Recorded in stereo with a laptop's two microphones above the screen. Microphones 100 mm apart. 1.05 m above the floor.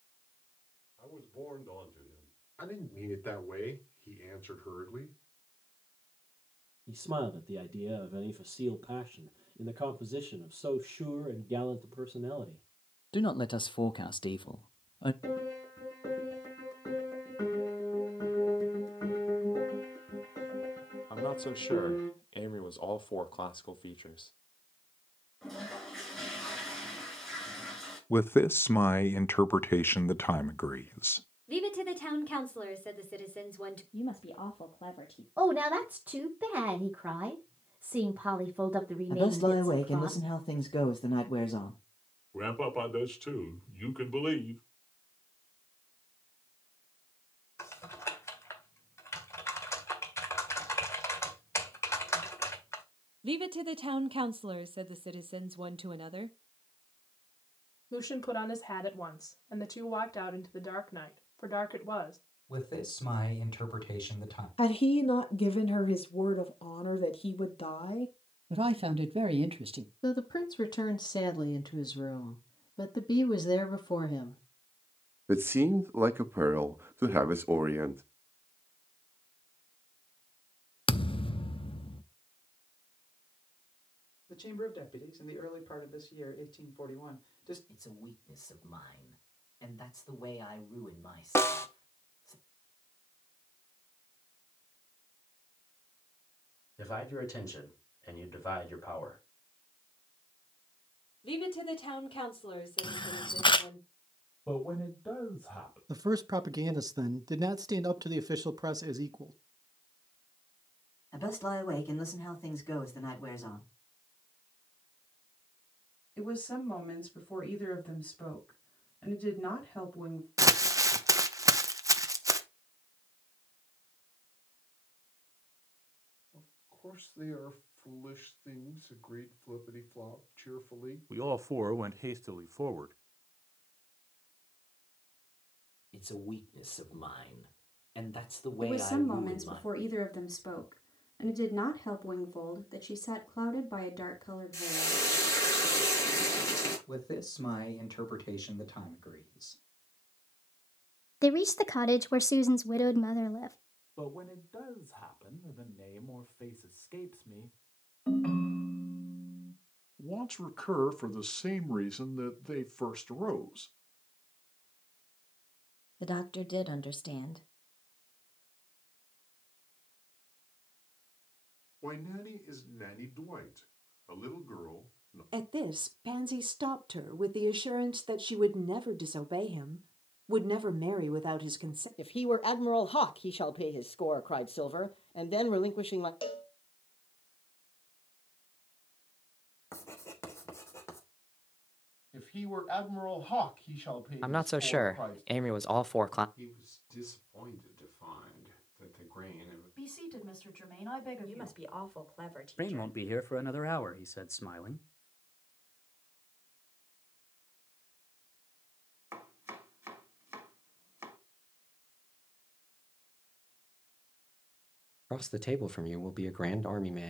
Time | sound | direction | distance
1.0 | a man speaking | 35° left (ahead or behind) | 6.5 m
2.6 | a man speaking | 20° left (ahead or behind) | 4.5 m
6.9 | a man speaking | 35° right (ahead or behind) | 1.0 m
13.1 | a man speaking | 50° left (ahead or behind) | 0.8 m
15.2 | a piano | 35° left (ahead or behind) | 7.5 m
21.1 | a man speaking | 55° left (ahead or behind) | 1.3 m
25.4 | a toilet flushing | 5° left (ahead or behind) | 5.5 m
28.1 | a man speaking | 20° left (ahead or behind) | 0.7 m
31.5 | a woman speaking | 15° left (ahead or behind) | 3.5 m
33.9 | a woman speaking | 65° left (ahead or behind) | 1.4 m
35.4 | a woman speaking | 15° right (ahead or behind) | 1.0 m
39.1 | a man speaking | 55° left (ahead or behind) | 1.0 m
42.3 | a man speaking | 5° left (ahead or behind) | 3 m
47.6 | typing on a keyboard | 25° left (ahead or behind) | 2.0 m
53.2 | a woman speaking | 60° right (ahead or behind) | 0.9 m
57.9 | a woman speaking | 35° left (ahead or behind) | 2.5 m
62.5 | a man speaking | 50° left (ahead or behind) | 3 m
64.6 | a woman speaking | 65° left (ahead or behind) | 1.2 m
68.5 | a man speaking | 65° right (ahead or behind) | 1.3 m
70.0 | a woman speaking | 45° left (ahead or behind) | 1.6 m
75.3 | a man speaking | 20° right (ahead or behind) | 1.2 m
80.9 | a thud | 60° left (ahead or behind) | 0.6 m
84.3 | a man speaking | 45° left (ahead or behind) | 5 m
87.7 | a man speaking | 35° left (ahead or behind) | 4.5 m
91.3 | a snare drum | 25° left (ahead or behind) | 0.7 m
96.8 | a man speaking | 35° left (ahead or behind) | 7.5 m
101.2 | a woman speaking | 60° left (ahead or behind) | 3.5 m
102.8 | a camera shutter | 50° left (ahead or behind) | 0.8 m
104.5 | a man speaking | 10° left (ahead or behind) | 5 m
105.9 | a man speaking | 35° right (ahead or behind) | 0.9 m
111.1 | a man speaking | 30° left (ahead or behind) | 7 m
116.2 | a woman speaking | 15° left (ahead or behind) | 7 m
120.4 | crumpling | 30° right (ahead or behind) | 0.8 m
126.3 | a man speaking | 20° left (ahead or behind) | 4 m
131.1 | a man speaking | 30° right (ahead or behind) | 0.6 m
135.9 | a man speaking | 65° left (ahead or behind) | 2 m
138.6 | a woman speaking | 40° left (ahead or behind) | 3 m
144.5 | frying | 30° left (ahead or behind) | 6 m
146.9 | a man speaking | 40° left (ahead or behind) | 4 m
151.2 | a woman speaking | 30° left (ahead or behind) | 1.0 m
154.0 | a man speaking | 20° left (ahead or behind) | 3 m
158.1 | a ringtone | 10° left (ahead or behind) | 1.7 m
160.0 | a man speaking | 5° left (ahead or behind) | 1.3 m
166.0 | a woman speaking | 50° left (ahead or behind) | 1.1 m
171.8 | a man speaking | 30° left (ahead or behind) | 4 m
175.3 | a woman speaking | 50° right (ahead or behind) | 1.2 m
182.0 | a man speaking | 70° left (ahead or behind) | 0.8 m
186.2 | a cowbell | 60° left (ahead or behind) | 1.4 m
189.7 | writing | 25° left (ahead or behind) | 3 m
192.1 | a man speaking | 15° left (ahead or behind) | 7 m
194.2 | a man speaking | 5° left (ahead or behind) | 0.6 m
196.4 | a man speaking | 30° left (ahead or behind) | 8 m
199.8 | a woman speaking | 15° left (ahead or behind) | 7 m
201.2 | a woman speaking | 5° left (ahead or behind) | 3 m
202.6 | a man speaking | 25° left (ahead or behind) | 0.7 m
209.1 | chopping | 25° right (ahead or behind) | 1.5 m
215.1 | a man speaking | 5° left (ahead or behind) | 0.7 m